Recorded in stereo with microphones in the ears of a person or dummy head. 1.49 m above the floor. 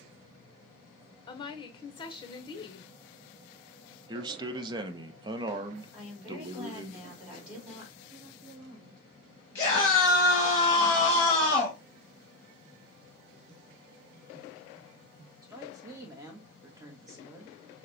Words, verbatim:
A mighty concession indeed. Here stood his enemy, unarmed. I am very glad in... now that I did not... Go! Strikes me, ma'am, returned the sailor.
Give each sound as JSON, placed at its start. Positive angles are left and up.
{"t": 1.3, "sound": "a woman speaking", "side_deg": 30, "distance_m": 0.7}
{"t": 4.1, "sound": "a man speaking", "side_deg": -25, "distance_m": 0.6}
{"t": 5.9, "sound": "a woman speaking", "side_deg": -5, "distance_m": 3.0}
{"t": 8.1, "sound": "a woman speaking", "side_deg": 0, "distance_m": 2.5}
{"t": 9.6, "sound": "a scream", "side_deg": 25, "distance_m": 1.5}
{"t": 15.4, "sound": "a woman speaking", "side_deg": -10, "distance_m": 1.1}